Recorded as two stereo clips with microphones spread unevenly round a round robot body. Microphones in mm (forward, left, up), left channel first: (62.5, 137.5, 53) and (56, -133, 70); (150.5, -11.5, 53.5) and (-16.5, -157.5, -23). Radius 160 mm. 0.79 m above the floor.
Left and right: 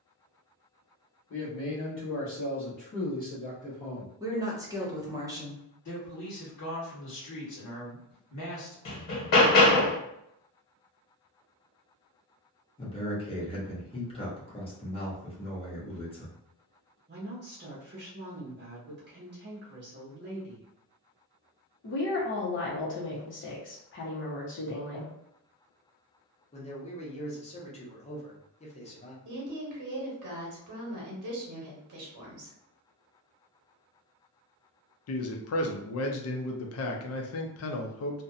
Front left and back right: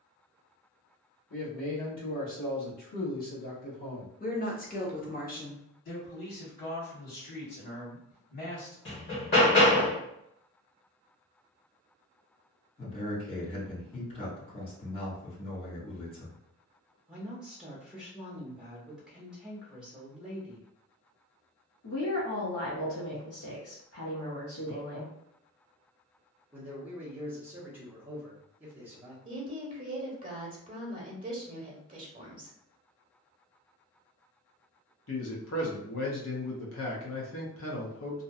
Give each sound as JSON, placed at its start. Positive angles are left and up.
{"t": 1.3, "sound": "a man speaking", "azimuth_deg": 70, "distance_m": 1.5}
{"t": 4.2, "sound": "a woman speaking", "azimuth_deg": -15, "distance_m": 1.2}
{"t": 5.8, "sound": "a man speaking", "azimuth_deg": 70, "distance_m": 1.5}
{"t": 8.8, "sound": "hammering", "azimuth_deg": 85, "distance_m": 1.1}
{"t": 12.8, "sound": "a man speaking", "azimuth_deg": 125, "distance_m": 1.1}
{"t": 17.1, "sound": "a woman speaking", "azimuth_deg": -85, "distance_m": 1.0}
{"t": 21.8, "sound": "a woman speaking", "azimuth_deg": 70, "distance_m": 0.8}
{"t": 26.5, "sound": "a man speaking", "azimuth_deg": 150, "distance_m": 0.7}
{"t": 29.2, "sound": "a woman speaking", "azimuth_deg": -95, "distance_m": 0.9}
{"t": 35.1, "sound": "a man speaking", "azimuth_deg": 85, "distance_m": 0.6}